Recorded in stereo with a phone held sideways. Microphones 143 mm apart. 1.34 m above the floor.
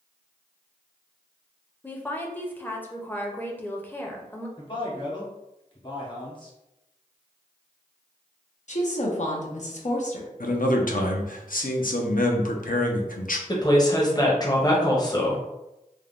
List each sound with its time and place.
1.8 s a woman speaking: 15° left (ahead or behind), 0.5 m
4.6 s a man speaking: 35° left (ahead or behind), 1.0 m
8.7 s a woman speaking: 55° left (ahead or behind), 0.6 m
10.4 s a man speaking: 75° left (ahead or behind), 0.5 m
13.5 s a woman speaking: 30° left (ahead or behind), 0.7 m